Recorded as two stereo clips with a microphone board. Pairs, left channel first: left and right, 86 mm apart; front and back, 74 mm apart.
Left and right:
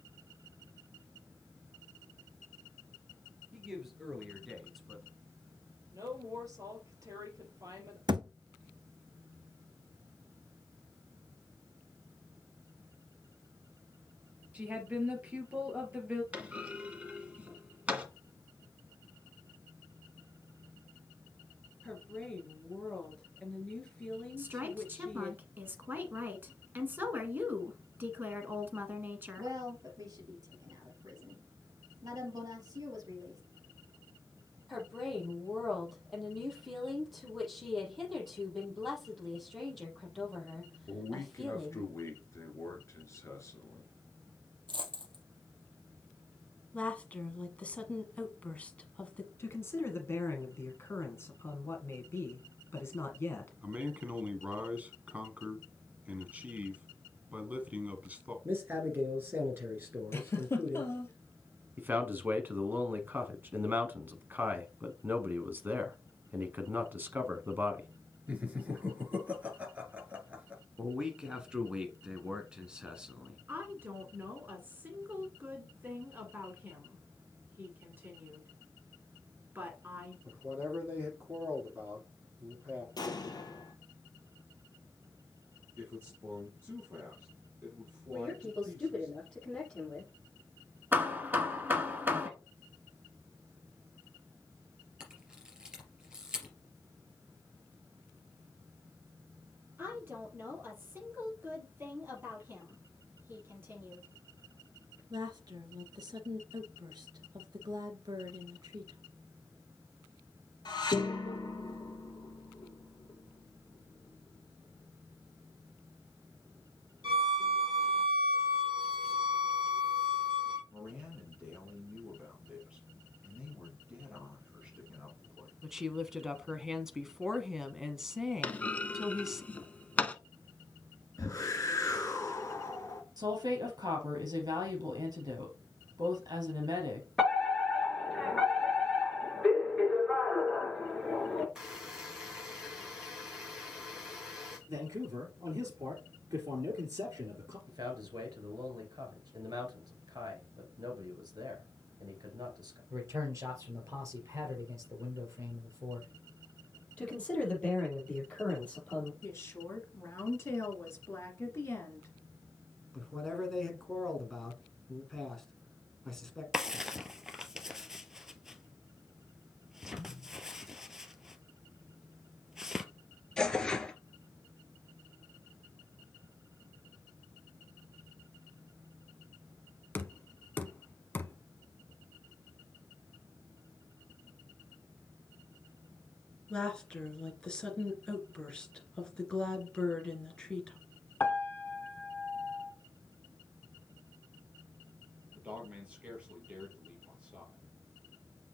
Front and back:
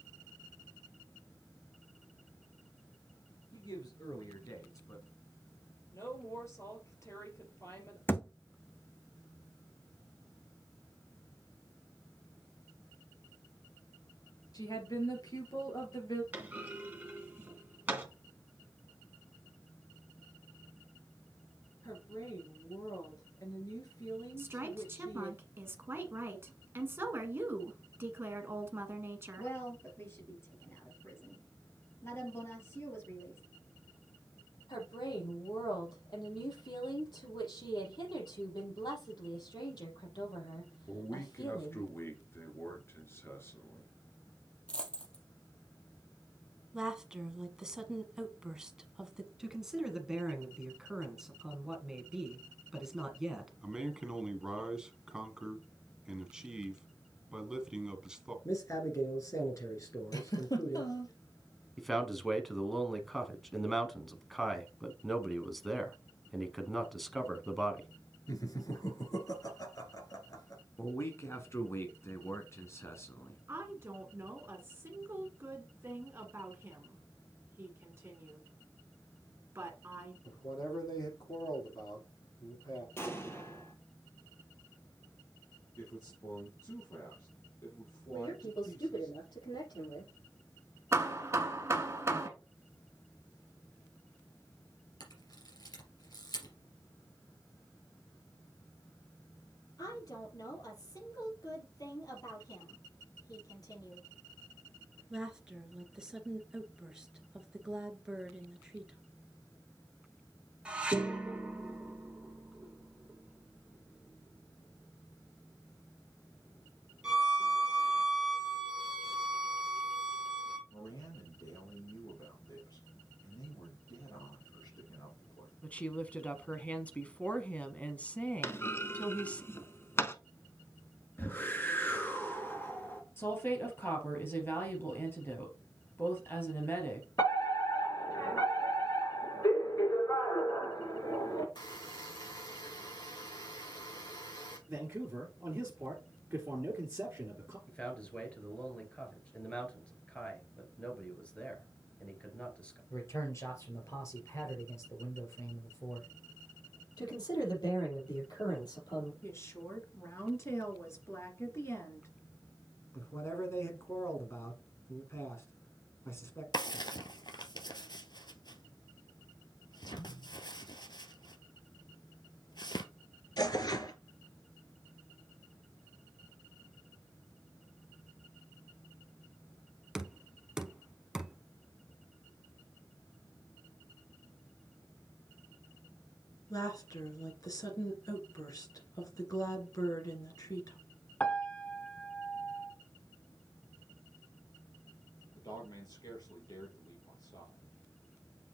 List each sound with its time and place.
3.5 s a man speaking: 5° right, 3 m; by 5.1 s 5° left, 1.8 m
5.9 s a woman speaking: 45° right, 3.5 m
8.1 s a thud: 60° right, 0.8 m
14.5 s a woman speaking: 20° right, 3.5 m
16.3 s a clunk: 145° right, 1.7 m
21.8 s a woman speaking: 15° left, 3 m
24.4 s a woman speaking: 140° right, 1.4 m
29.4 s a woman speaking: 50° right, 3.5 m
34.7 s a woman speaking: straight ahead, 4.5 m
40.9 s a man speaking: 45° left, 2.5 m
44.7 s a dropped coin: 75° right, 2 m
46.7 s a woman speaking: 120° left, 1.3 m
49.4 s a man speaking: 100° left, 1.7 m
53.6 s a man speaking: 115° right, 1.2 m
58.5 s a man speaking: 30° right, 2 m
60.1 s a giggle: 30° left, 1.4 m
61.8 s a man speaking: 85° right, 1.1 m
68.3 s laughter: 20° right, 2.0 m
70.8 s a man speaking: 15° right, 1.4 m
73.5 s a woman speaking: 145° right, 2.0 m
80.2 s a man speaking: 20° right, 5 m
83.0 s an explosion: 55° left, 1.4 m
85.8 s a man speaking: 30° right, 3 m
88.1 s a woman speaking: 10° left, 4.5 m
90.9 s hammering: 145° right, 1.4 m
95.0 s a camera shutter: 10° right, 3.5 m
99.8 s a woman speaking: 30° right, 4 m
105.1 s a woman speaking: 100° right, 2.0 m
110.7 s dishes clattering: 110° left, 1.6 m
117.0 s a violin: 95° right, 2.5 m
120.7 s a man speaking: 15° right, 4.5 m
125.6 s a woman speaking: 15° right, 1.0 m
128.4 s a clunk: 30° left, 0.7 m
131.2 s a whoosh: 55° left, 2 m
133.2 s a woman speaking: 55° right, 3 m
137.2 s a fire alarm: straight ahead, 4.5 m
141.6 s a buzzer: 10° right, 4 m
144.7 s a man speaking: 115° right, 2.5 m
147.7 s a man speaking: 70° right, 3 m
152.9 s a man speaking: 45° right, 3.5 m
157.0 s a man speaking: 15° left, 4 m
159.2 s a woman speaking: 40° left, 2.5 m
162.9 s a man speaking: 10° left, 2 m
166.5 s a drawer: 5° right, 0.9 m
173.4 s tearing paper: 10° left, 0.9 m
179.9 s knocking: 110° left, 0.9 m
186.5 s a woman speaking: 15° left, 2.5 m
191.2 s a piano: 50° left, 0.6 m
195.3 s a man speaking: 15° right, 4 m